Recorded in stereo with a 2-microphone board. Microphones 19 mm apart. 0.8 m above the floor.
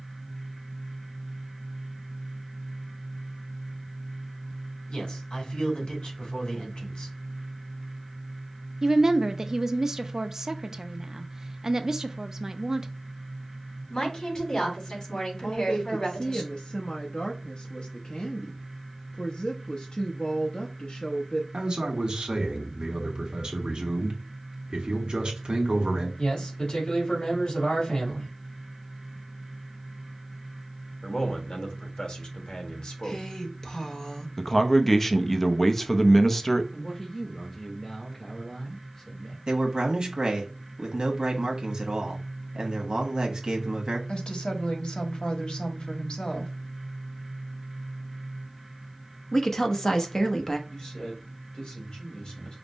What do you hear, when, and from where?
4.9 s a man speaking: 70° left (ahead or behind), 3 m
8.8 s a woman speaking: 30° right (ahead or behind), 0.5 m
13.9 s a woman speaking: 50° left (ahead or behind), 2.5 m
15.4 s a woman speaking: 60° left (ahead or behind), 0.7 m
21.5 s a man speaking: 55° right (ahead or behind), 1.4 m
26.2 s a man speaking: 75° left (ahead or behind), 2.5 m
31.0 s a man speaking: 60° left (ahead or behind), 1.4 m
33.0 s a woman speaking: 40° left (ahead or behind), 1.1 m
34.4 s a man speaking: 15° left (ahead or behind), 0.5 m
36.7 s a man speaking: 35° left (ahead or behind), 1.2 m
39.5 s a man speaking: 50° right (ahead or behind), 1.2 m
44.1 s a woman speaking: 65° left (ahead or behind), 1.2 m
49.3 s a woman speaking: 35° left (ahead or behind), 0.8 m
50.7 s a man speaking: 55° left (ahead or behind), 3 m